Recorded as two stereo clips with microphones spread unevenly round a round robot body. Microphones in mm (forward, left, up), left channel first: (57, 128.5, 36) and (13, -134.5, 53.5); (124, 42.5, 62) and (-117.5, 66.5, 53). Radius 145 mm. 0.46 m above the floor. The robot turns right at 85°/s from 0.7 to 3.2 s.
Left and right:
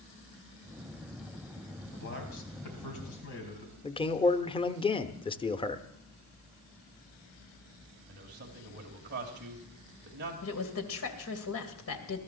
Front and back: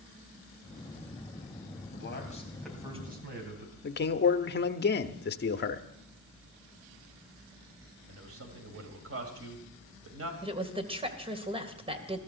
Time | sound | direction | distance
1.9 | a man speaking | 20° left | 4.5 m
3.8 | a man speaking | 20° left | 0.9 m
8.1 | a man speaking | 155° right | 2 m
10.4 | a woman speaking | 110° left | 2.5 m